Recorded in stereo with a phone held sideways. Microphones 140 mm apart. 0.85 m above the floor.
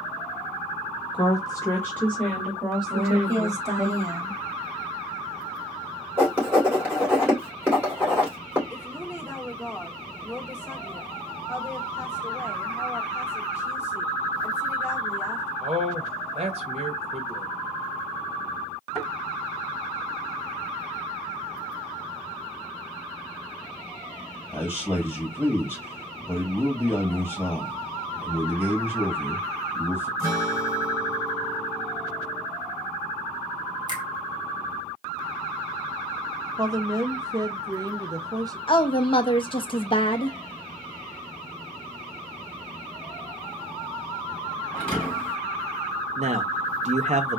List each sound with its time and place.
1.1 s a woman speaking: 35° left (ahead or behind), 1.0 m; by 3.9 s 5° right (ahead or behind), 3 m
2.9 s a woman speaking: 25° right (ahead or behind), 1.7 m
6.2 s writing: 10° right (ahead or behind), 3 m
8.7 s a woman speaking: 10° right (ahead or behind), 2.5 m
15.6 s a man speaking: 45° right (ahead or behind), 0.9 m
18.9 s a thud: 5° right (ahead or behind), 3.5 m
24.5 s a man speaking: 15° right (ahead or behind), 3.5 m
30.2 s a guitar: 20° right (ahead or behind), 2.5 m
33.9 s a finger snap: 30° right (ahead or behind), 1.0 m
36.6 s a woman speaking: 25° right (ahead or behind), 0.6 m
38.7 s a woman speaking: 40° left (ahead or behind), 0.6 m
44.7 s a thud: 10° left (ahead or behind), 1.8 m
46.2 s a man speaking: 55° right (ahead or behind), 0.6 m